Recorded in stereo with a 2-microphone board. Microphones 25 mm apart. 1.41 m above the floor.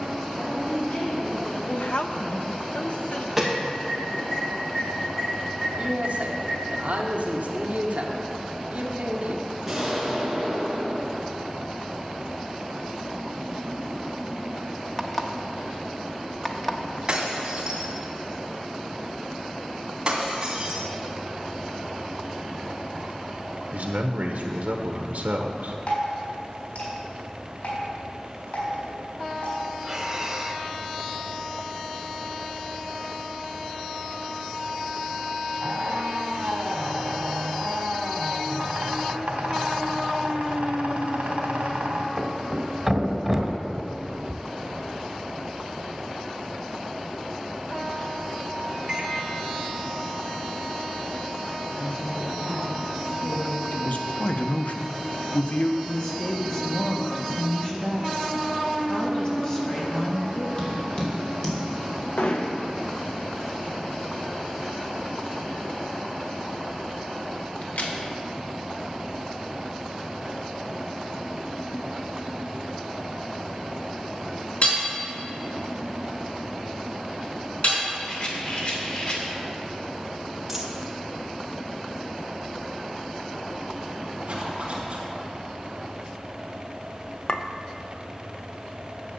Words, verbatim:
Well, how come? Yes, sir. I was in Utah. You can His memories resemble themselves. It was quite an ocean, with the open space and waters, and you should ask, how does the straight line feel?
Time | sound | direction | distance
0.4 | a woman speaking | 80° left | 4.5 m
1.7 | a woman speaking | 60° left (ahead or behind) | 0.8 m
3.4 | an alarm | centre (ahead or behind) | 3 m
5.8 | a man speaking | 60° right (ahead or behind) | 1.3 m
9.7 | an explosion | 5° right (ahead or behind) | 3.5 m
15.0 | an alarm clock | 15° left (ahead or behind) | 0.9 m
17.1 | breaking glass | 25° right (ahead or behind) | 2.5 m
23.7 | a man speaking | 85° right | 0.9 m
25.9 | dripping | 60° left (ahead or behind) | 4 m
29.8 | breathing | 15° right (ahead or behind) | 1.1 m
35.6 | a squeak | 60° right (ahead or behind) | 2.5 m
42.2 | a thud | 15° right (ahead or behind) | 1.3 m
48.9 | a microwave | 20° right (ahead or behind) | 1.7 m
51.7 | a woman speaking | 55° left (ahead or behind) | 2 m
53.7 | a man speaking | 75° left (ahead or behind) | 1.1 m
55.8 | a woman speaking | 35° left (ahead or behind) | 1.7 m
60.6 | tapping | 45° left (ahead or behind) | 3.5 m
62.2 | hammering | 70° left (ahead or behind) | 1.2 m
67.6 | a crack | 75° left (ahead or behind) | 1.3 m
74.6 | hammering | 75° left (ahead or behind) | 5 m
78.1 | a rattle | 55° left (ahead or behind) | 2 m
80.5 | a dropped coin | centre (ahead or behind) | 1.9 m
84.3 | a zipper | 35° right (ahead or behind) | 2.5 m
87.3 | a clink | 45° left (ahead or behind) | 0.6 m